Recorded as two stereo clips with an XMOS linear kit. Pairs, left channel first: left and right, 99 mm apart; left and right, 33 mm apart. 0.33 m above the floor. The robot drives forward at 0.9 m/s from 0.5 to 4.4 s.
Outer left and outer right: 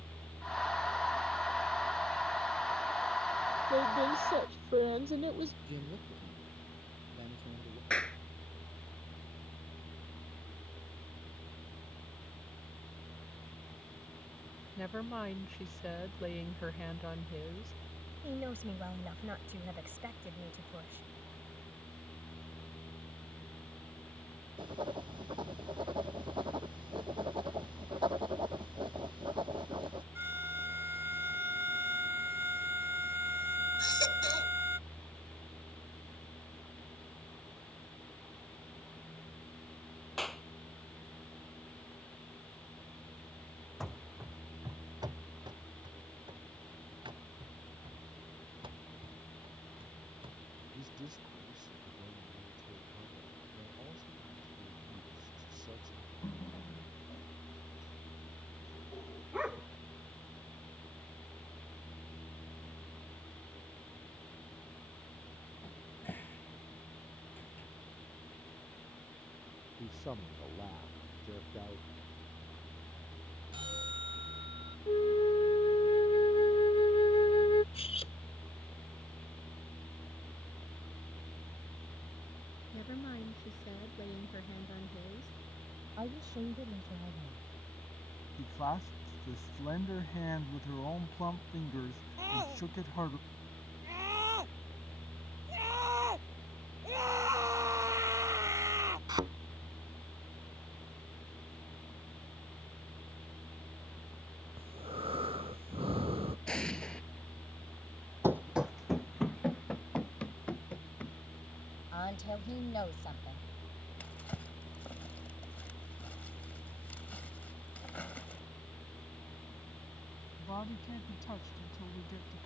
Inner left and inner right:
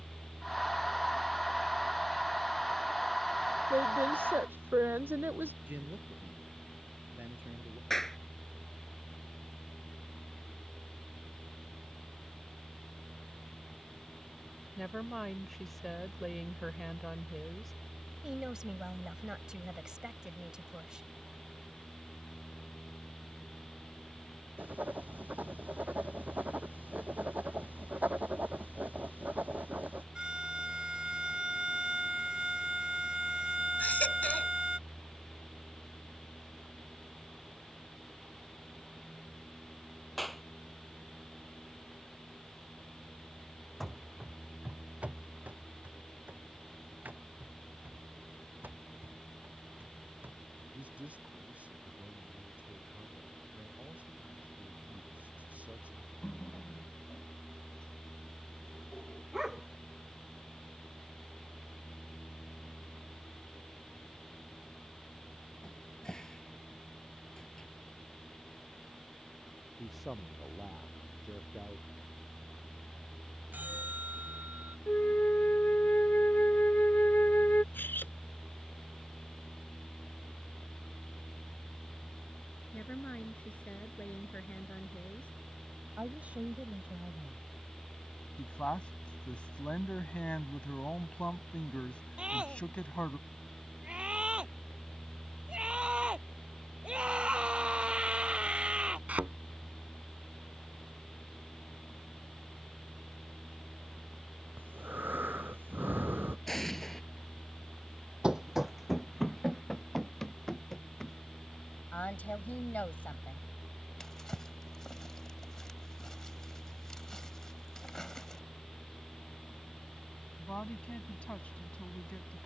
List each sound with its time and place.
3.7 s a woman speaking: 85° right
5.7 s a man speaking: 60° right (ahead or behind)
7.9 s a clap: 10° left (ahead or behind)
14.8 s a woman speaking: centre (ahead or behind)
18.2 s a woman speaking: 20° right (ahead or behind)
24.6 s writing: 55° right (ahead or behind)
30.1 s a violin: 25° right (ahead or behind)
33.8 s a baby crying: 45° left (ahead or behind)
40.2 s a clap: centre (ahead or behind)
43.8 s running footsteps: 5° left (ahead or behind); by 50.6 s 55° right (ahead or behind)
50.7 s a man speaking: 45° right (ahead or behind)
56.2 s a running tap: 30° left (ahead or behind)
59.3 s a dog barking: 10° right (ahead or behind)
65.6 s a cupboard door: 20° left (ahead or behind)
69.8 s a man speaking: centre (ahead or behind)
73.5 s a bell: 55° right (ahead or behind)
74.9 s a flute: 65° left (ahead or behind)
77.7 s cutlery clinking: 80° left
82.7 s a woman speaking: 40° left (ahead or behind)
86.0 s a woman speaking: 45° right (ahead or behind)
88.4 s a man speaking: 35° left (ahead or behind)
92.2 s a scream: 30° right (ahead or behind)
99.1 s a thud: 45° right (ahead or behind)
104.6 s breathing: 70° right (ahead or behind)
106.5 s an explosion: 10° left (ahead or behind)
108.2 s running footsteps: 25° right (ahead or behind); by 111.2 s 15° left (ahead or behind)
111.9 s a woman speaking: 50° left (ahead or behind)
114.0 s a drawer: 15° left (ahead or behind)
120.4 s a woman speaking: 40° left (ahead or behind)